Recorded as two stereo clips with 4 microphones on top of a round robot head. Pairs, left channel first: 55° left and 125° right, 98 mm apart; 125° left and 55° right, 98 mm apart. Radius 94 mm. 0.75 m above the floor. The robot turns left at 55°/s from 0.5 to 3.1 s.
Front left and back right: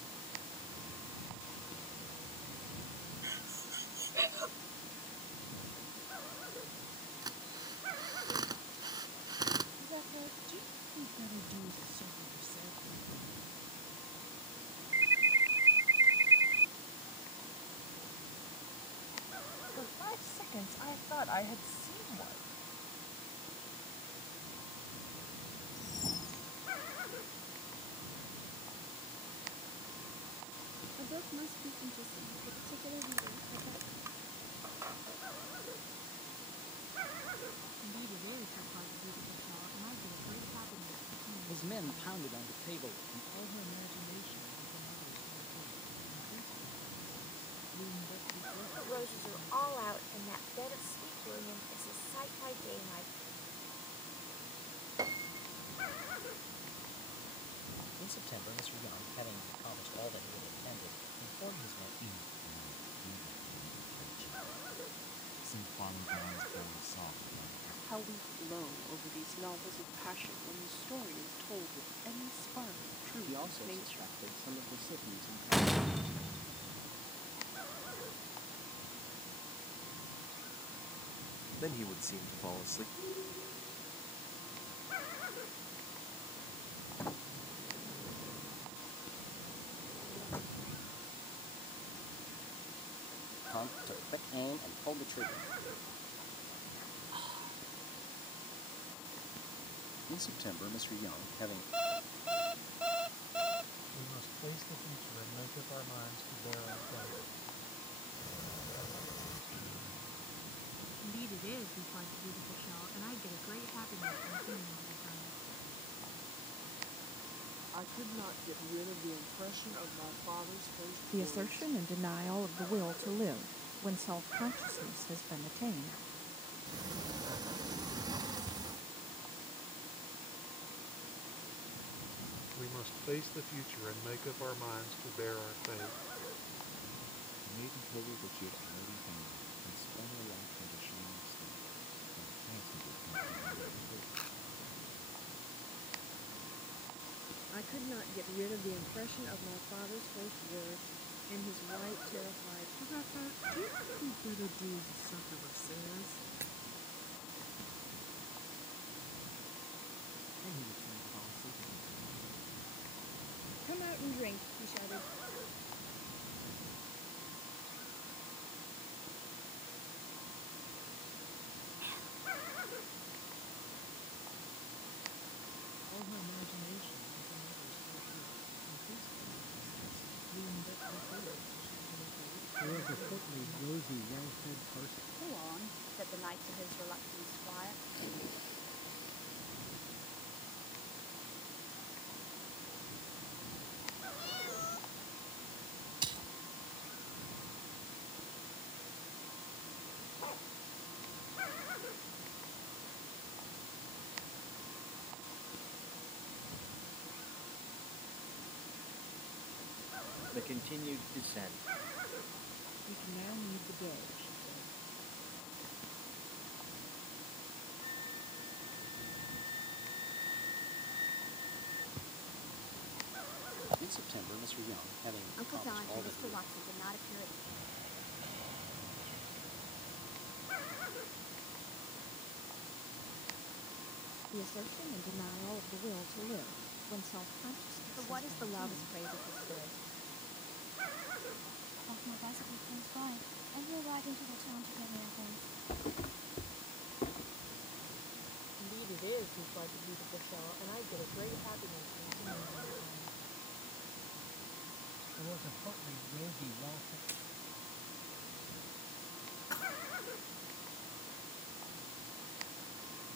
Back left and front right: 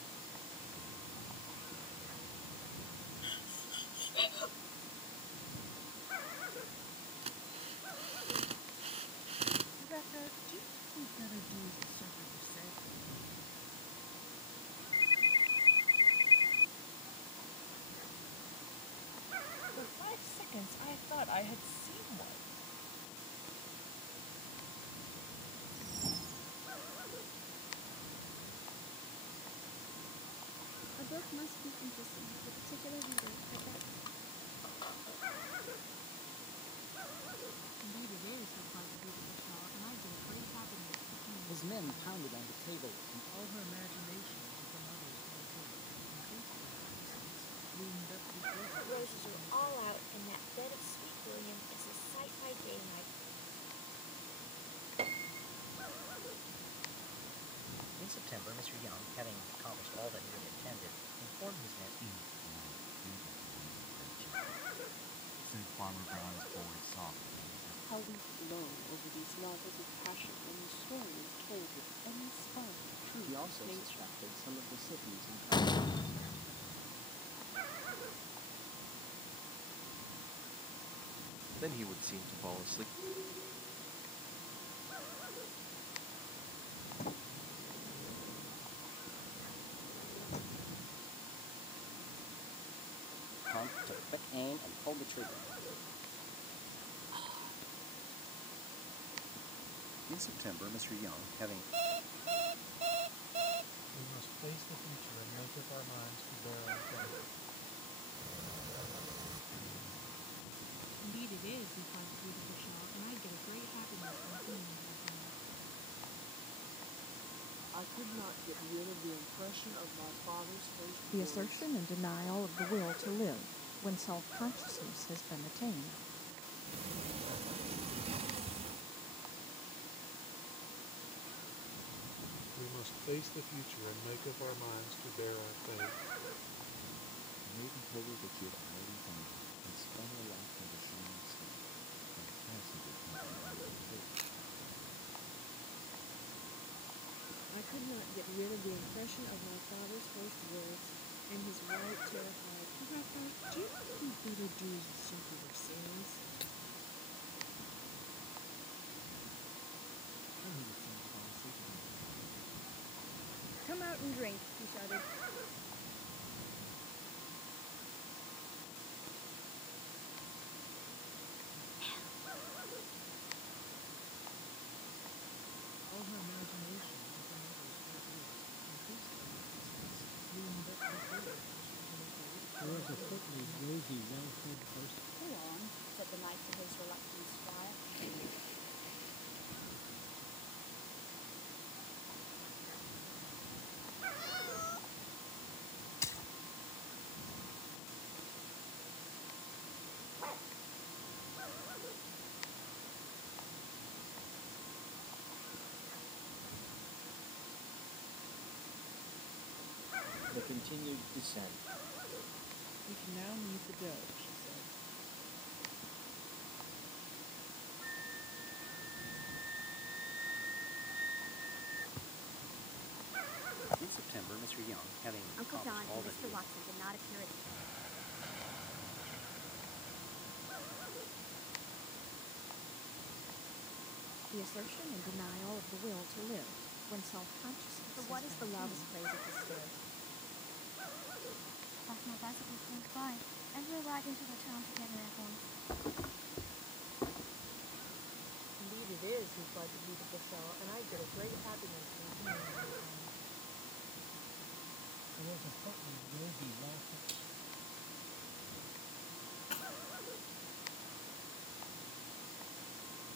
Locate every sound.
3.2 s breathing: 170° left
7.2 s a drill: 75° right
9.8 s a woman speaking: 160° right
14.9 s an alarm: 170° left
19.8 s a woman speaking: 110° left
25.7 s a whoosh: straight ahead
31.0 s a woman speaking: 175° right
33.0 s crushing: 170° left
37.8 s a woman speaking: straight behind
41.5 s a man speaking: 125° left
43.3 s a woman speaking: 35° left
48.8 s a woman speaking: 120° left
55.0 s a piano: 75° right
58.0 s a man speaking: 25° left
62.0 s a man speaking: 50° left
67.9 s a woman speaking: 140° left
73.2 s a man speaking: 95° right
75.5 s a door slam: 145° left
81.6 s a man speaking: 15° left
83.0 s a shout: 30° left
87.0 s a sliding door: 120° left
93.5 s a man speaking: 95° left
97.1 s whispering: 90° right
100.1 s a man speaking: 5° left
101.7 s an alarm clock: 45° right
103.9 s a man speaking: 100° left
108.1 s a sliding door: straight ahead
109.5 s a door slam: 70° left
111.0 s a woman speaking: 125° left
117.7 s a woman speaking: 85° right
121.1 s a woman speaking: 175° left
126.7 s a sliding door: 75° right
132.6 s a man speaking: 130° left
137.4 s a man speaking: 75° left
144.1 s a camera shutter: 25° right
147.5 s a woman speaking: 130° left
152.8 s a woman speaking: 120° left
156.4 s breaking glass: 165° left
160.4 s a man speaking: 125° left
163.7 s a woman speaking: 55° left
171.8 s whispering: 165° right
175.9 s a woman speaking: 80° left
182.6 s a man speaking: 115° left
185.2 s a woman speaking: 130° left
187.8 s a splash: 95° left
194.2 s a cat meowing: 75° left
196.0 s a splash: 170° right
200.2 s a dog barking: 20° left
210.3 s a man speaking: 55° right
212.9 s a woman speaking: 40° left
217.8 s a flute: 25° left
222.0 s a thud: 165° right
223.8 s a man speaking: 160° right
225.4 s a woman speaking: 10° left
227.4 s an explosion: 140° right
234.3 s a woman speaking: 35° left
238.0 s a woman speaking: 120° left
241.9 s a woman speaking: 155° right
245.7 s a thud: 70° left
248.6 s a woman speaking: 5° left
255.2 s a man speaking: 45° right
257.1 s a splash: 60° right
259.5 s keys jangling: 110° left